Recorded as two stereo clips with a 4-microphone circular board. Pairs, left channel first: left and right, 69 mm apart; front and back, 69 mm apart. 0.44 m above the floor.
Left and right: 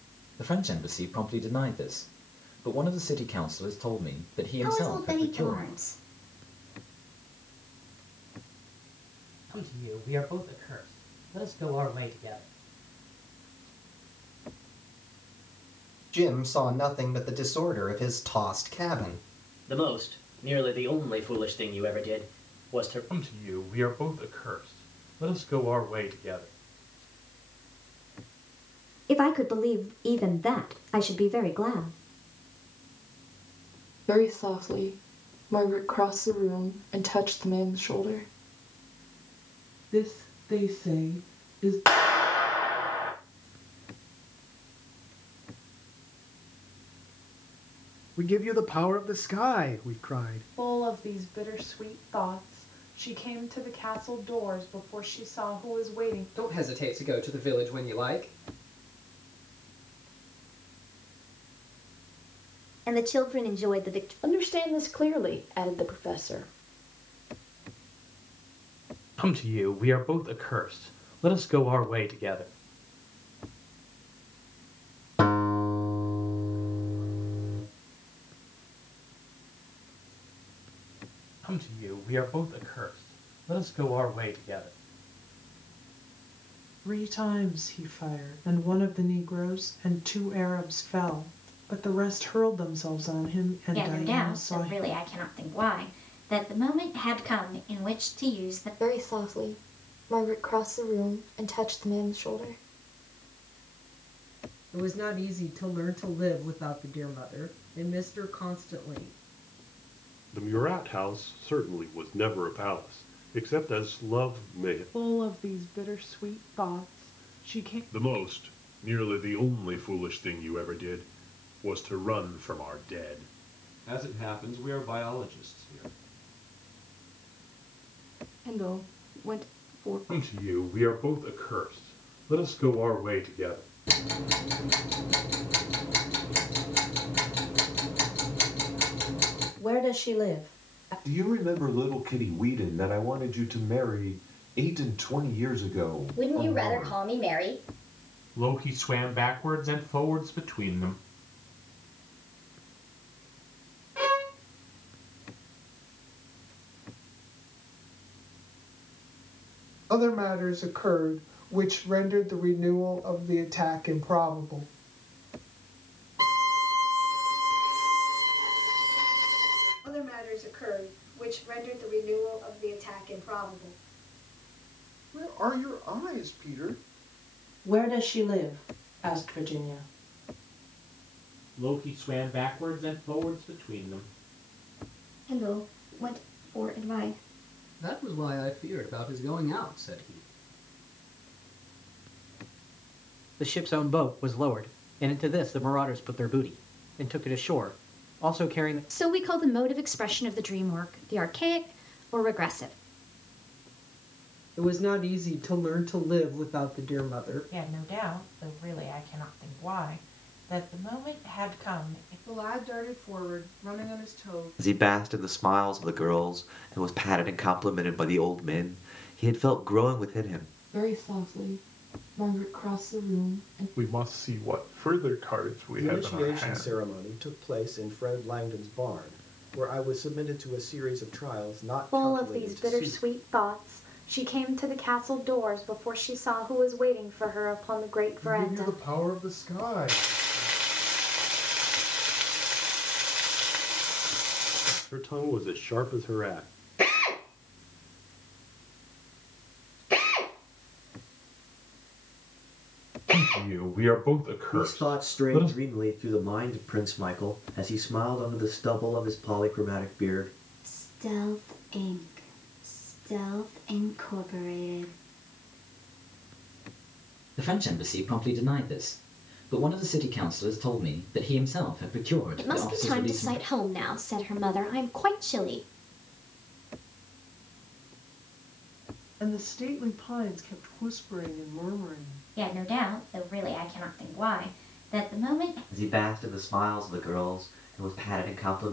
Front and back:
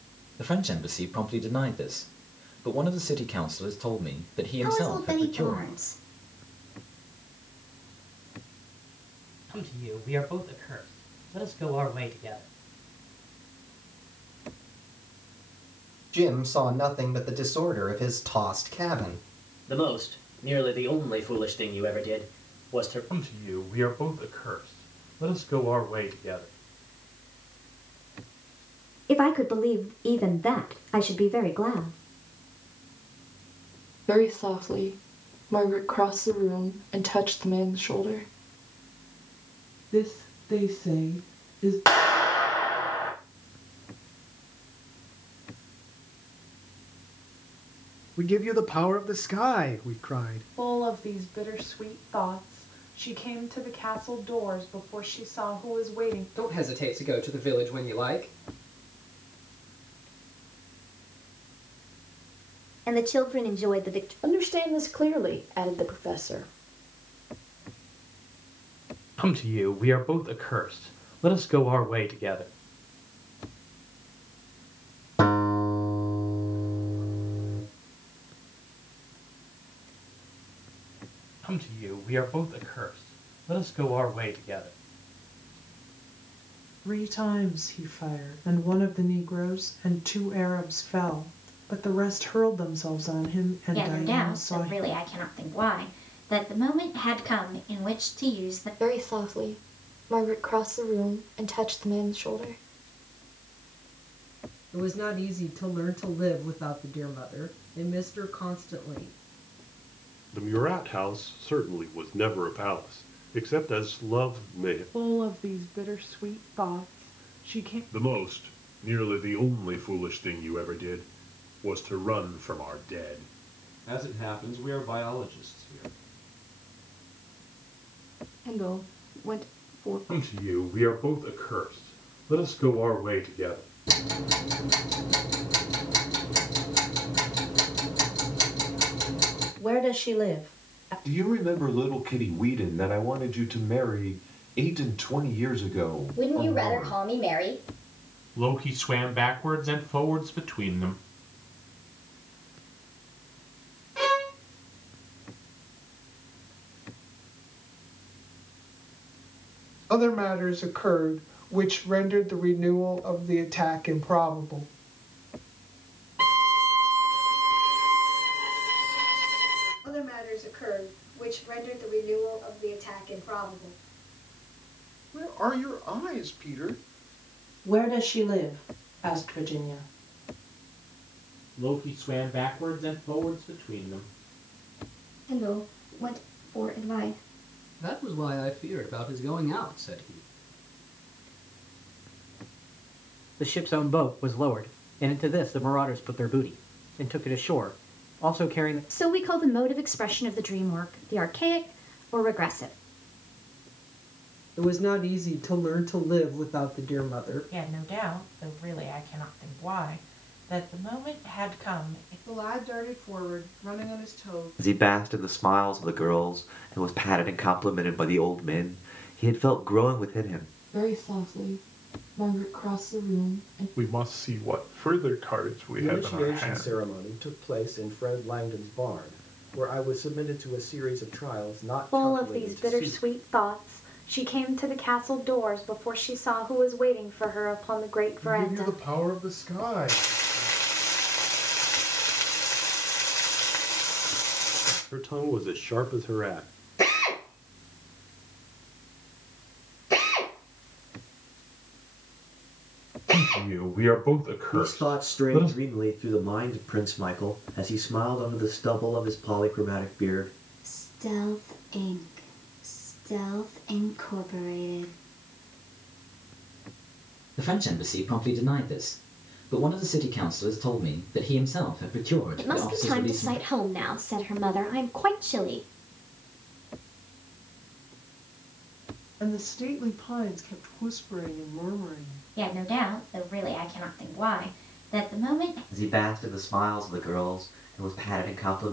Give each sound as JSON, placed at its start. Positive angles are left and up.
{"t": 0.4, "sound": "a man speaking", "azimuth_deg": 80, "distance_m": 1.6}
{"t": 4.6, "sound": "a woman speaking", "azimuth_deg": 45, "distance_m": 2.5}
{"t": 9.5, "sound": "a man speaking", "azimuth_deg": -100, "distance_m": 1.7}
{"t": 16.1, "sound": "a man speaking", "azimuth_deg": 140, "distance_m": 1.3}
{"t": 19.7, "sound": "a man speaking", "azimuth_deg": 35, "distance_m": 2.0}
{"t": 23.1, "sound": "a man speaking", "azimuth_deg": -5, "distance_m": 1.9}
{"t": 29.1, "sound": "a woman speaking", "azimuth_deg": 15, "distance_m": 1.0}
{"t": 34.1, "sound": "a woman speaking", "azimuth_deg": 55, "distance_m": 1.3}
{"t": 39.9, "sound": "a woman speaking", "azimuth_deg": 10, "distance_m": 4.0}
{"t": 41.9, "sound": "a clap", "azimuth_deg": 35, "distance_m": 4.0}
{"t": 48.2, "sound": "a man speaking", "azimuth_deg": 60, "distance_m": 0.8}
{"t": 50.6, "sound": "a woman speaking", "azimuth_deg": 55, "distance_m": 2.0}
{"t": 56.4, "sound": "a man speaking", "azimuth_deg": 50, "distance_m": 2.0}
{"t": 62.9, "sound": "a woman speaking", "azimuth_deg": 35, "distance_m": 0.9}
{"t": 64.2, "sound": "a woman speaking", "azimuth_deg": 150, "distance_m": 1.3}
{"t": 69.2, "sound": "a man speaking", "azimuth_deg": 40, "distance_m": 0.9}
{"t": 75.2, "sound": "a guitar", "azimuth_deg": 25, "distance_m": 6.0}
{"t": 81.4, "sound": "a man speaking", "azimuth_deg": 65, "distance_m": 2.0}
{"t": 86.8, "sound": "a woman speaking", "azimuth_deg": 25, "distance_m": 1.7}
{"t": 93.7, "sound": "a woman speaking", "azimuth_deg": 20, "distance_m": 3.0}
{"t": 98.8, "sound": "a woman speaking", "azimuth_deg": 105, "distance_m": 1.3}
{"t": 104.7, "sound": "a woman speaking", "azimuth_deg": 50, "distance_m": 3.0}
{"t": 110.3, "sound": "a man speaking", "azimuth_deg": 60, "distance_m": 0.9}
{"t": 114.9, "sound": "a woman speaking", "azimuth_deg": 145, "distance_m": 0.8}
{"t": 117.9, "sound": "a man speaking", "azimuth_deg": -160, "distance_m": 0.9}
{"t": 123.9, "sound": "a man speaking", "azimuth_deg": 25, "distance_m": 4.5}
{"t": 128.4, "sound": "a woman speaking", "azimuth_deg": -40, "distance_m": 0.7}
{"t": 130.1, "sound": "a man speaking", "azimuth_deg": 40, "distance_m": 4.0}
{"t": 133.9, "sound": "ticking", "azimuth_deg": 30, "distance_m": 3.5}
{"t": 139.6, "sound": "a woman speaking", "azimuth_deg": 70, "distance_m": 1.6}
{"t": 141.1, "sound": "a man speaking", "azimuth_deg": -80, "distance_m": 1.5}
{"t": 146.2, "sound": "a woman speaking", "azimuth_deg": 20, "distance_m": 5.5}
{"t": 148.4, "sound": "a man speaking", "azimuth_deg": 85, "distance_m": 1.7}
{"t": 154.0, "sound": "a violin", "azimuth_deg": -95, "distance_m": 0.6}
{"t": 159.9, "sound": "a woman speaking", "azimuth_deg": -80, "distance_m": 1.6}
{"t": 166.2, "sound": "a violin", "azimuth_deg": -115, "distance_m": 1.3}
{"t": 169.8, "sound": "a woman speaking", "azimuth_deg": 20, "distance_m": 4.5}
{"t": 175.1, "sound": "a man speaking", "azimuth_deg": -90, "distance_m": 1.4}
{"t": 177.7, "sound": "a woman speaking", "azimuth_deg": 15, "distance_m": 2.5}
{"t": 181.6, "sound": "a man speaking", "azimuth_deg": 20, "distance_m": 5.0}
{"t": 185.3, "sound": "a woman speaking", "azimuth_deg": 25, "distance_m": 2.5}
{"t": 187.8, "sound": "a man speaking", "azimuth_deg": 65, "distance_m": 2.5}
{"t": 193.4, "sound": "a man speaking", "azimuth_deg": 25, "distance_m": 0.8}
{"t": 198.9, "sound": "a woman speaking", "azimuth_deg": 0, "distance_m": 0.8}
{"t": 204.6, "sound": "a woman speaking", "azimuth_deg": 20, "distance_m": 1.3}
{"t": 207.5, "sound": "a woman speaking", "azimuth_deg": 50, "distance_m": 3.0}
{"t": 212.3, "sound": "a woman speaking", "azimuth_deg": 30, "distance_m": 3.0}
{"t": 214.6, "sound": "a man speaking", "azimuth_deg": -10, "distance_m": 0.8}
{"t": 220.7, "sound": "a woman speaking", "azimuth_deg": 25, "distance_m": 5.5}
{"t": 223.8, "sound": "a man speaking", "azimuth_deg": -95, "distance_m": 1.1}
{"t": 225.8, "sound": "a man speaking", "azimuth_deg": -20, "distance_m": 1.3}
{"t": 231.9, "sound": "a woman speaking", "azimuth_deg": -50, "distance_m": 1.5}
{"t": 238.2, "sound": "a man speaking", "azimuth_deg": 75, "distance_m": 1.9}
{"t": 239.9, "sound": "frying", "azimuth_deg": -20, "distance_m": 1.0}
{"t": 244.9, "sound": "a man speaking", "azimuth_deg": 125, "distance_m": 0.7}
{"t": 246.8, "sound": "a drill", "azimuth_deg": 25, "distance_m": 2.0}
{"t": 253.1, "sound": "a man speaking", "azimuth_deg": 35, "distance_m": 4.0}
{"t": 254.5, "sound": "a man speaking", "azimuth_deg": 45, "distance_m": 4.5}
{"t": 260.6, "sound": "a woman speaking", "azimuth_deg": 20, "distance_m": 2.5}
{"t": 267.4, "sound": "a man speaking", "azimuth_deg": 20, "distance_m": 5.5}
{"t": 272.4, "sound": "a woman speaking", "azimuth_deg": 165, "distance_m": 1.3}
{"t": 279.2, "sound": "a woman speaking", "azimuth_deg": 20, "distance_m": 2.5}
{"t": 282.4, "sound": "a woman speaking", "azimuth_deg": 20, "distance_m": 3.0}
{"t": 285.7, "sound": "a man speaking", "azimuth_deg": 35, "distance_m": 3.0}